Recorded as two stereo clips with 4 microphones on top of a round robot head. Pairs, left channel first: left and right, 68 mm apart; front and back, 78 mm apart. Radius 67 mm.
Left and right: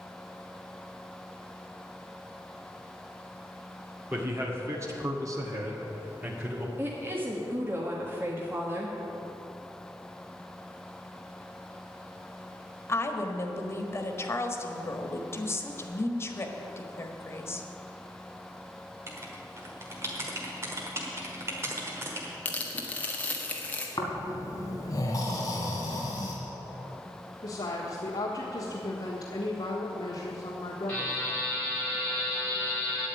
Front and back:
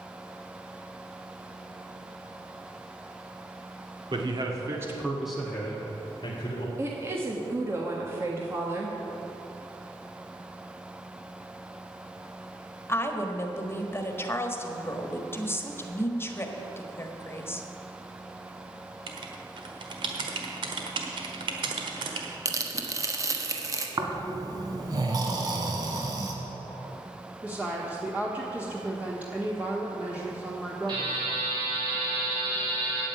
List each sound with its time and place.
4.1 s a man speaking: 155° right, 2 m; by 6.7 s 35° right, 2.5 m
6.8 s a woman speaking: 135° right, 1.4 m
12.9 s a woman speaking: 50° left, 1.5 m
19.1 s writing: 150° right, 1.3 m
22.4 s tearing paper: 155° left, 1.4 m
24.0 s snoring: 145° left, 1.9 m
27.4 s a woman speaking: 110° left, 1.4 m
30.9 s a buzzer: 160° left, 4.5 m